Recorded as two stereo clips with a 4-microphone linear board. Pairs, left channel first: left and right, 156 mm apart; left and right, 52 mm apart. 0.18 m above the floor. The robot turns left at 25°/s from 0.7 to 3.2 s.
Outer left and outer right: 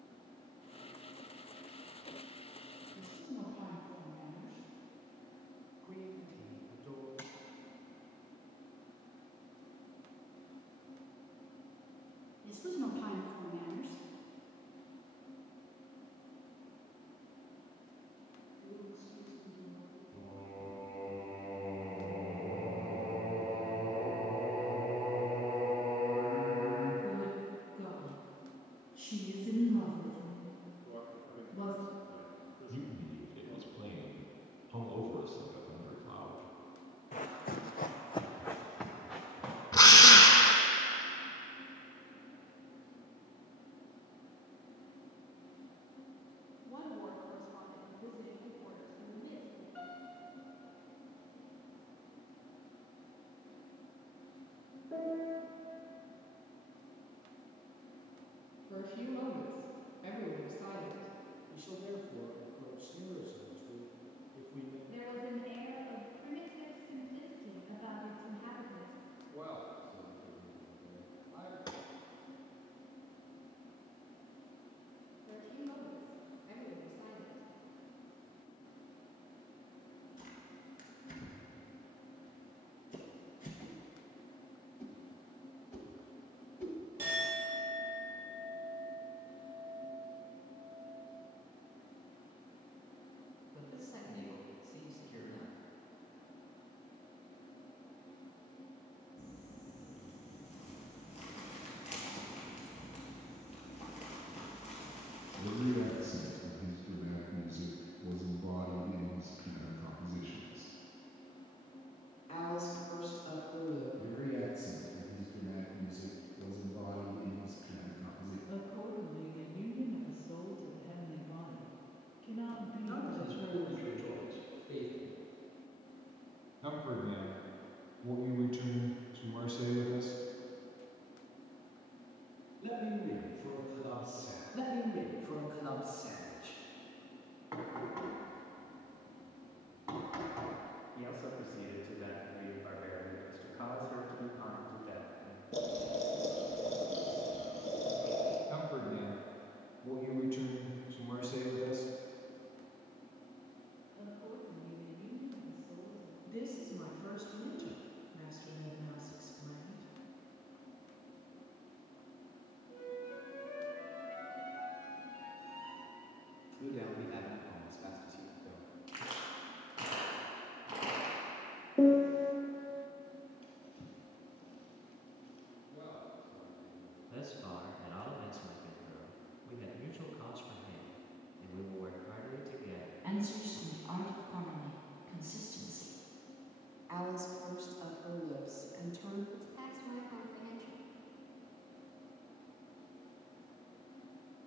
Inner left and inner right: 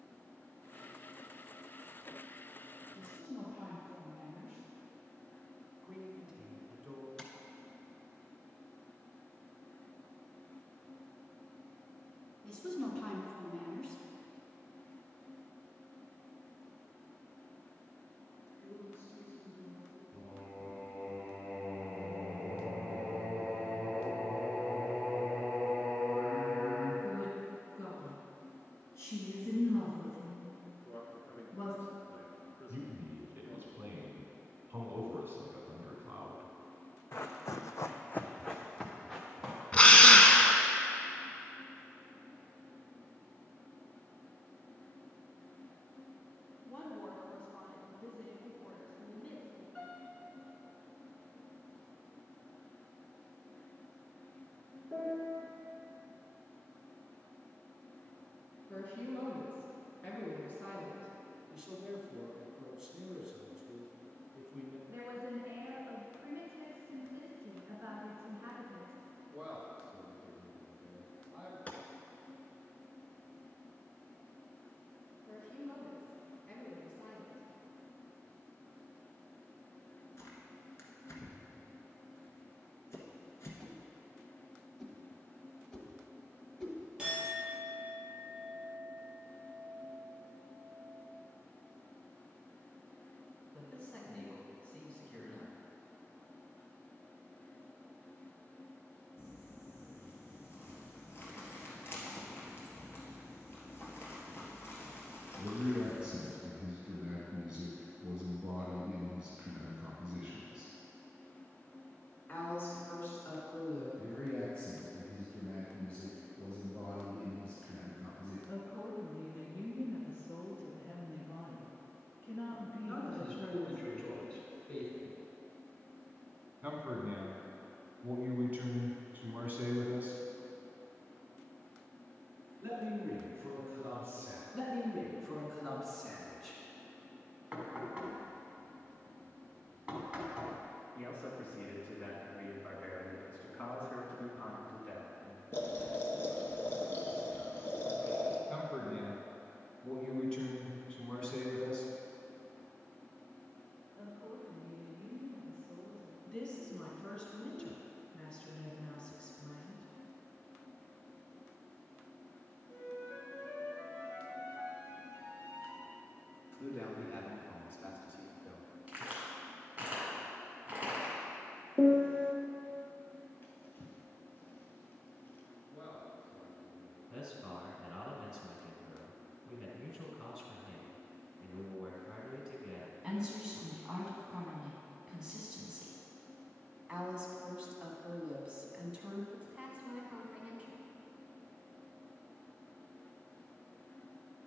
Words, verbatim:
The signal five four used. Green continue the door. This was no time for manners. She is in love with him. Well, I mean, but mm, it was plain, hung over us like a thundercloud. One war correspondent was visiting headquarters in the midst of For a few moments, everyone was silent. We shall therefore approach nearer to the truth if we may. There was an air of primitive simplicity about its inhabitants. Well, said the dignity there, I... For a few moments, everyone was silent. But this second angle seems secure enough. Every accent of his dramatic music was embodied in his piano compositions. Alice pursed up her lip. Every accent of his dramatic music was embodied in his piano composition. Accordingly, the union of the soul to the heavenly body cannot be Not that his poems rejoice, faith in. Come, Ferdinand, won't you return to Marseille with us? Let me ring for a club sandwich. Let me ring for a club sandwich. He also proceeded to that degree of barbarity as to cause her to be harmed without him. Come, Ferdinand, won't you return to Marseille with us? Accordingly, the union of the souls of... This is my first winter, Master Ned Mouse explained. Flew down the avenue home as fast as he could go. Well, said the dignity. Thus far, at all events, my good girl, we had mutual cause for hate, and we will work heartily together. Answers in the art of harmony, consistency. Alice pursed up her lips and turned... It's past my comprehension.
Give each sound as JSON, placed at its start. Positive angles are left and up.
{"t": 2.9, "sound": "a woman speaking", "side_deg": 25, "distance_m": 2.5}
{"t": 5.8, "sound": "a man speaking", "side_deg": -15, "distance_m": 1.1}
{"t": 7.2, "sound": "tapping", "side_deg": 15, "distance_m": 0.7}
{"t": 12.4, "sound": "a woman speaking", "side_deg": 15, "distance_m": 1.8}
{"t": 18.6, "sound": "a woman speaking", "side_deg": 45, "distance_m": 1.8}
{"t": 20.1, "sound": "singing", "side_deg": 25, "distance_m": 1.7}
{"t": 27.0, "sound": "a woman speaking", "side_deg": 55, "distance_m": 2.5}
{"t": 30.8, "sound": "a man speaking", "side_deg": 50, "distance_m": 1.7}
{"t": 32.7, "sound": "a man speaking", "side_deg": -40, "distance_m": 1.4}
{"t": 37.1, "sound": "running footsteps", "side_deg": 55, "distance_m": 0.8}
{"t": 39.7, "sound": "a drill", "side_deg": 25, "distance_m": 0.5}
{"t": 46.7, "sound": "a woman speaking", "side_deg": 25, "distance_m": 1.3}
{"t": 49.8, "sound": "a piano", "side_deg": 10, "distance_m": 1.4}
{"t": 54.9, "sound": "a piano", "side_deg": 0, "distance_m": 1.8}
{"t": 58.7, "sound": "a woman speaking", "side_deg": 35, "distance_m": 2.5}
{"t": 61.5, "sound": "a man speaking", "side_deg": -10, "distance_m": 1.1}
{"t": 64.9, "sound": "a woman speaking", "side_deg": -50, "distance_m": 2.0}
{"t": 69.3, "sound": "a man speaking", "side_deg": -10, "distance_m": 1.2}
{"t": 71.7, "sound": "a gunshot", "side_deg": 30, "distance_m": 0.6}
{"t": 75.3, "sound": "a woman speaking", "side_deg": 35, "distance_m": 1.8}
{"t": 80.2, "sound": "tearing paper", "side_deg": 60, "distance_m": 1.3}
{"t": 83.6, "sound": "a whoosh", "side_deg": 15, "distance_m": 1.3}
{"t": 87.0, "sound": "a clink", "side_deg": -15, "distance_m": 2.5}
{"t": 93.5, "sound": "a man speaking", "side_deg": 20, "distance_m": 1.8}
{"t": 99.2, "sound": "crumpling", "side_deg": 45, "distance_m": 1.7}
{"t": 105.4, "sound": "a man speaking", "side_deg": -20, "distance_m": 1.2}
{"t": 112.3, "sound": "a woman speaking", "side_deg": 40, "distance_m": 1.9}
{"t": 114.0, "sound": "a man speaking", "side_deg": 20, "distance_m": 1.7}
{"t": 118.5, "sound": "a woman speaking", "side_deg": 40, "distance_m": 1.9}
{"t": 122.8, "sound": "a man speaking", "side_deg": 25, "distance_m": 2.0}
{"t": 126.6, "sound": "a man speaking", "side_deg": -35, "distance_m": 1.3}
{"t": 132.6, "sound": "a man speaking", "side_deg": -50, "distance_m": 2.5}
{"t": 134.5, "sound": "a man speaking", "side_deg": 5, "distance_m": 2.0}
{"t": 137.5, "sound": "knocking", "side_deg": -20, "distance_m": 1.3}
{"t": 140.9, "sound": "a man speaking", "side_deg": 35, "distance_m": 1.9}
{"t": 145.5, "sound": "boiling", "side_deg": 50, "distance_m": 0.8}
{"t": 148.5, "sound": "a man speaking", "side_deg": 15, "distance_m": 1.7}
{"t": 153.9, "sound": "a woman speaking", "side_deg": -25, "distance_m": 1.9}
{"t": 156.3, "sound": "a woman speaking", "side_deg": 25, "distance_m": 2.0}
{"t": 162.7, "sound": "a flute", "side_deg": 70, "distance_m": 2.5}
{"t": 166.5, "sound": "a man speaking", "side_deg": 45, "distance_m": 1.7}
{"t": 168.9, "sound": "a crack", "side_deg": -30, "distance_m": 1.9}
{"t": 171.8, "sound": "a piano", "side_deg": 30, "distance_m": 0.8}
{"t": 173.4, "sound": "a drawer", "side_deg": 40, "distance_m": 1.1}
{"t": 175.7, "sound": "a man speaking", "side_deg": 40, "distance_m": 2.0}
{"t": 177.1, "sound": "a man speaking", "side_deg": 0, "distance_m": 1.3}
{"t": 183.0, "sound": "a woman speaking", "side_deg": -15, "distance_m": 1.0}
{"t": 186.9, "sound": "a woman speaking", "side_deg": -20, "distance_m": 1.1}
{"t": 189.3, "sound": "a woman speaking", "side_deg": -25, "distance_m": 1.3}